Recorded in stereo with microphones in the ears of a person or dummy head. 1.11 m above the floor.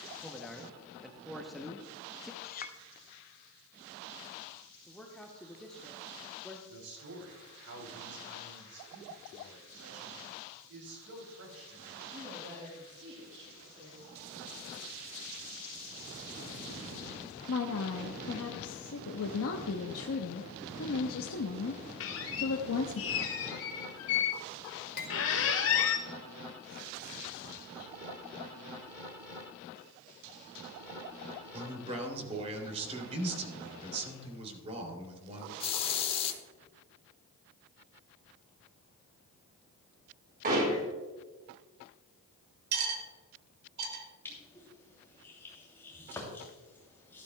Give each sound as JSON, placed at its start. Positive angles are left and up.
{"t": 0.2, "sound": "a man speaking", "side_deg": 0, "distance_m": 0.7}
{"t": 2.4, "sound": "a clink", "side_deg": 45, "distance_m": 0.6}
{"t": 4.9, "sound": "a woman speaking", "side_deg": 5, "distance_m": 0.9}
{"t": 6.7, "sound": "a man speaking", "side_deg": -75, "distance_m": 3.0}
{"t": 12.1, "sound": "a woman speaking", "side_deg": -40, "distance_m": 5.0}
{"t": 17.5, "sound": "a woman speaking", "side_deg": 75, "distance_m": 1.0}
{"t": 22.0, "sound": "a squeak", "side_deg": 65, "distance_m": 1.4}
{"t": 25.0, "sound": "cutlery clinking", "side_deg": 50, "distance_m": 2.0}
{"t": 31.5, "sound": "a man speaking", "side_deg": -35, "distance_m": 3.0}
{"t": 35.6, "sound": "a hiss", "side_deg": 30, "distance_m": 1.2}
{"t": 40.4, "sound": "hammering", "side_deg": -45, "distance_m": 4.5}
{"t": 42.7, "sound": "cutlery clinking", "side_deg": -55, "distance_m": 2.5}
{"t": 44.2, "sound": "crushing", "side_deg": 10, "distance_m": 2.5}